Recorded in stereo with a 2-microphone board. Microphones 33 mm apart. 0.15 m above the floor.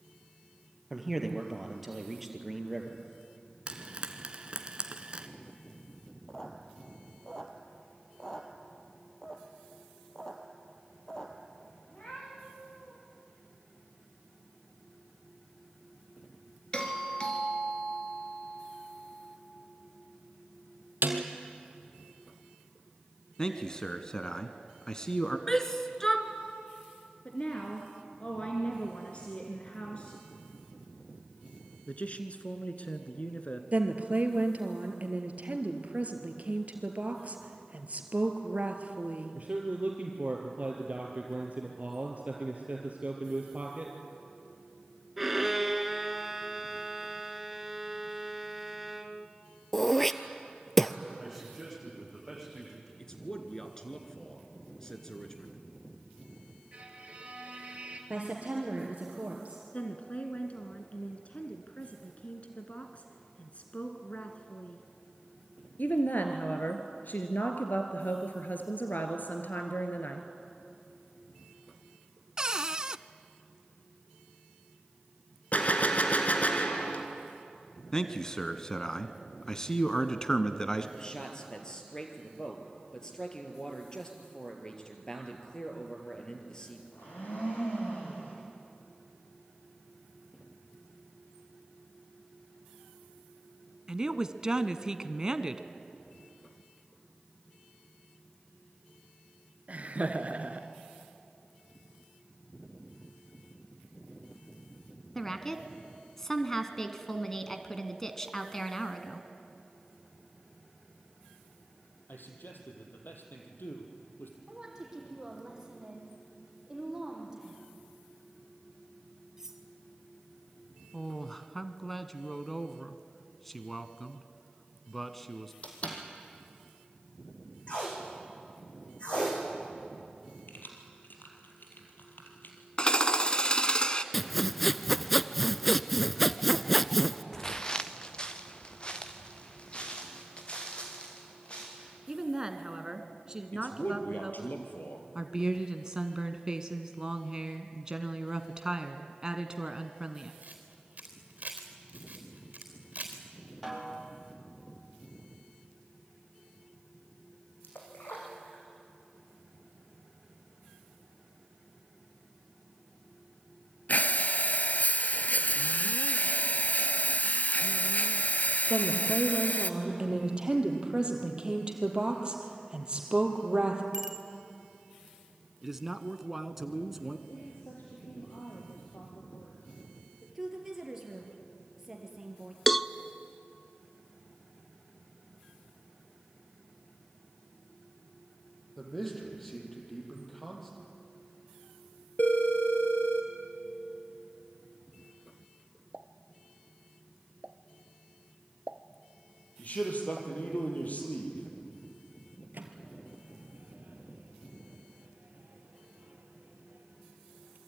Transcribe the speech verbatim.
From here they worked on until they reached the Green River. Thank you, sir, said I. I see you are... Mister! But now, oh, I never want to see it in the house. Magicians formerly termed the universe... Then the play went on, and an attendant presently came to the box and spoke wrathfully. We're certainly looking for it, replied the doctor, glancing at Paul and stuffing a stethoscope into his pocket. To look for, said Sir Richmond. By September it was a corpse. Then the play went on, and an attendant presently came to the box and spoke wrathfully. Even then, however, she did not give up the hope of her husband's arrival sometime during the night. Thank you, sir, said I. I see you are determined that I... The shot sped straight for the boat, but striking the water just before it reached her, bounded clear over her and into the sea. And it was done as he commanded. The racket? Some half-baked fulminate I put in the ditch out there an hour ago. I suggested that the best thing to do was to... I want to give you a lesson in, in long time. Oh, I'm glad you rode over, she welcomed, but she was... She did not give up the hope to look for. Our bearded and sunburned faces, long hair, and generally rough attire added to our unfriendly efforts. Then the play went on, and an attendant presently came to the box and spoke wrathfully. It is not worthwhile to lose one. To the visitor's room, said the same voice. The mystery seemed to deepen constantly. You should have stuck the needle in your sleeve.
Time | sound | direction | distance
0.9 | a man speaking | 5° right (ahead or behind) | 3 m
3.7 | frying | 30° right (ahead or behind) | 1.7 m
6.3 | a squeak | 20° left (ahead or behind) | 3 m
11.9 | a cat meowing | 35° left (ahead or behind) | 7.5 m
16.7 | a doorbell | 25° left (ahead or behind) | 3.5 m
21.0 | a snare drum | 70° right (ahead or behind) | 2 m
23.4 | a man speaking | 25° left (ahead or behind) | 1.4 m
25.5 | a shout | 15° left (ahead or behind) | 1.9 m
27.2 | a woman speaking | 35° left (ahead or behind) | 2.5 m
31.9 | a man speaking | 45° left (ahead or behind) | 1.9 m
33.7 | a woman speaking | 45° right (ahead or behind) | 2.5 m
39.3 | a man speaking | 40° right (ahead or behind) | 3 m
45.2 | a violin | 5° right (ahead or behind) | 1.6 m
49.7 | throat clearing | 5° left (ahead or behind) | 0.9 m
51.2 | a man speaking | 5° left (ahead or behind) | 10 m
53.0 | a man speaking | 20° left (ahead or behind) | 2 m
56.7 | a violin | 40° right (ahead or behind) | 3 m
58.1 | a woman speaking | 40° right (ahead or behind) | 3.5 m
59.7 | a woman speaking | 45° left (ahead or behind) | 1.7 m
65.8 | a woman speaking | 60° left (ahead or behind) | 2 m
72.4 | a cupboard door | 25° right (ahead or behind) | 0.5 m
75.5 | a gunshot | 45° left (ahead or behind) | 2 m
77.9 | a man speaking | 20° left (ahead or behind) | 1.3 m
81.0 | a man speaking | 20° left (ahead or behind) | 3.5 m
86.9 | a blender | 75° left (ahead or behind) | 9 m
93.9 | a woman speaking | 20° right (ahead or behind) | 1.1 m
99.7 | laughter | 45° right (ahead or behind) | 1.7 m
105.2 | a woman speaking | 10° left (ahead or behind) | 1.7 m
112.1 | a man speaking | 75° left (ahead or behind) | 4.5 m
114.5 | a woman speaking | 20° right (ahead or behind) | 6.5 m
119.4 | cutlery clinking | 15° right (ahead or behind) | 2 m
120.9 | a man speaking | 5° left (ahead or behind) | 1.3 m
125.6 | a door slam | 45° left (ahead or behind) | 3.5 m
127.7 | tape being pulled | 35° left (ahead or behind) | 6 m
130.5 | keys jangling | 70° left (ahead or behind) | 3 m
132.8 | hammering | 30° left (ahead or behind) | 0.8 m
134.1 | sawing | 5° left (ahead or behind) | 0.6 m
137.3 | footsteps | 10° left (ahead or behind) | 0.7 m
142.1 | a woman speaking | 20° right (ahead or behind) | 2.0 m
143.5 | a man speaking | 65° left (ahead or behind) | 4 m
145.2 | a woman speaking | 20° right (ahead or behind) | 1.3 m
150.4 | a camera shutter | 50° right (ahead or behind) | 4 m
153.6 | a snare drum | 5° left (ahead or behind) | 7 m
157.6 | a splash | 80° left | 6 m
163.9 | breathing | 60° left (ahead or behind) | 0.8 m
168.7 | a woman speaking | 25° right (ahead or behind) | 3.5 m
173.9 | a bicycle bell | 15° right (ahead or behind) | 2.5 m
175.6 | a man speaking | 10° right (ahead or behind) | 1.3 m
177.3 | a woman speaking | 70° left (ahead or behind) | 4.5 m
180.3 | a woman speaking | 10° right (ahead or behind) | 3.5 m
182.7 | a cowbell | centre (ahead or behind) | 0.5 m
188.8 | a man speaking | 5° left (ahead or behind) | 5.5 m
192.2 | a phone ringing | 55° left (ahead or behind) | 2.5 m
195.9 | a pop | 45° right (ahead or behind) | 0.7 m
199.6 | a man speaking | 45° left (ahead or behind) | 4.5 m
202.5 | a microwave | 65° right (ahead or behind) | 2 m